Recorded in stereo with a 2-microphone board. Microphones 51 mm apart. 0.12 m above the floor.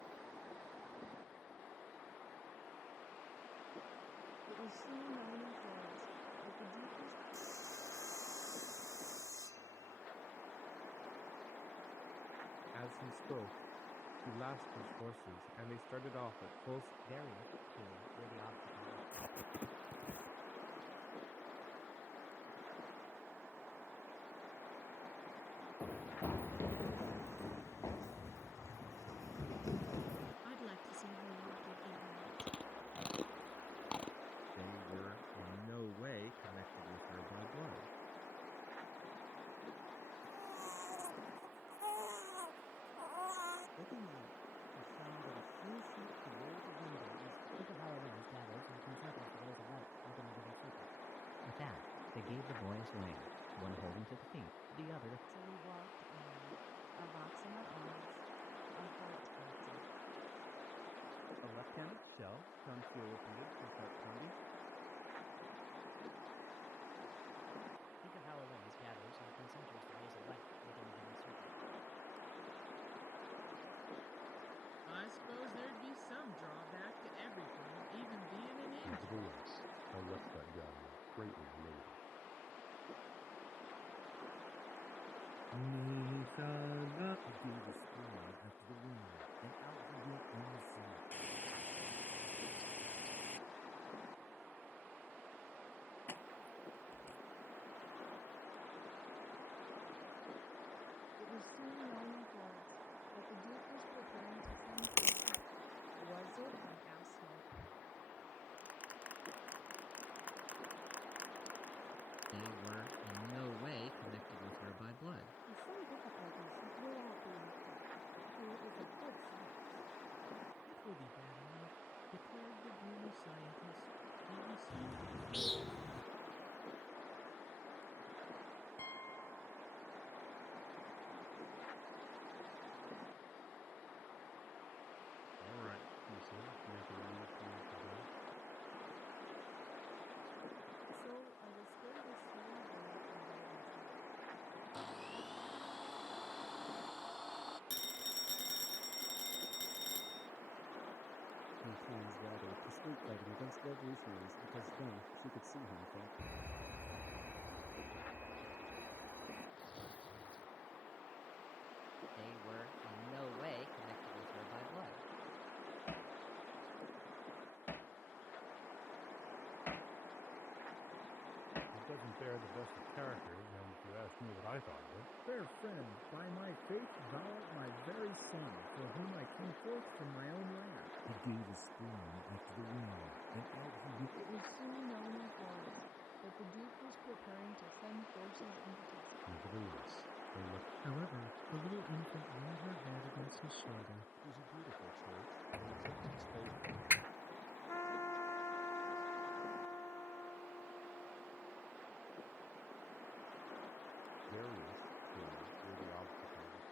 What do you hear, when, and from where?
4.5 s a woman speaking: 80° right; by 7.2 s 75° right (ahead or behind)
7.3 s sawing: 80° left
12.7 s a man speaking: 10° left (ahead or behind)
17.1 s a man speaking: 25° right (ahead or behind)
19.1 s tape being pulled: 25° right (ahead or behind)
25.8 s running footsteps: 30° left (ahead or behind); by 30.3 s 85° left
30.4 s a woman speaking: 15° left (ahead or behind)
32.4 s chewing: 20° left (ahead or behind)
34.6 s a man speaking: 35° left (ahead or behind)
40.2 s a baby crying: 65° right (ahead or behind)
43.8 s a woman speaking: 65° right (ahead or behind)
47.6 s a man speaking: 30° right (ahead or behind)
51.5 s a man speaking: centre (ahead or behind)
55.3 s a woman speaking: 80° right
61.4 s a man speaking: 55° right (ahead or behind)
68.0 s a man speaking: 10° left (ahead or behind)
74.9 s a woman speaking: centre (ahead or behind)
78.8 s a man speaking: 20° right (ahead or behind)
85.5 s singing: 40° right (ahead or behind)
87.3 s a man speaking: 60° left (ahead or behind)
91.1 s a hiss: 25° left (ahead or behind)
96.1 s keys jangling: 45° left (ahead or behind)
101.2 s a woman speaking: 20° right (ahead or behind)
104.5 s a crack: 55° left (ahead or behind)
106.0 s a woman speaking: 5° right (ahead or behind)
107.5 s ticking: 25° right (ahead or behind)
112.3 s a man speaking: 20° right (ahead or behind)
115.5 s a woman speaking: 65° left (ahead or behind)
120.7 s a man speaking: 10° right (ahead or behind)
124.7 s a bird: centre (ahead or behind)
128.8 s a piano: 55° left (ahead or behind)
135.4 s a man speaking: 15° left (ahead or behind)
140.9 s a woman speaking: 65° left (ahead or behind)
144.7 s a blender: centre (ahead or behind)
147.7 s a phone ringing: 5° left (ahead or behind)
151.6 s a man speaking: 65° left (ahead or behind)
156.2 s an alarm: 35° right (ahead or behind)
159.6 s tearing paper: 20° left (ahead or behind)
162.2 s a man speaking: centre (ahead or behind)
165.9 s hammering: 35° left (ahead or behind)
171.7 s a man speaking: 30° left (ahead or behind)
175.3 s a man speaking: 35° left (ahead or behind)
181.1 s a man speaking: 60° left (ahead or behind)
184.2 s a woman speaking: 20° right (ahead or behind)
189.3 s a man speaking: 10° right (ahead or behind)
190.8 s a man speaking: 20° left (ahead or behind)
194.2 s a man speaking: 10° left (ahead or behind)
195.5 s a squeak: 40° right (ahead or behind)
197.7 s a trumpet: 70° left (ahead or behind)
204.3 s a man speaking: 75° left (ahead or behind)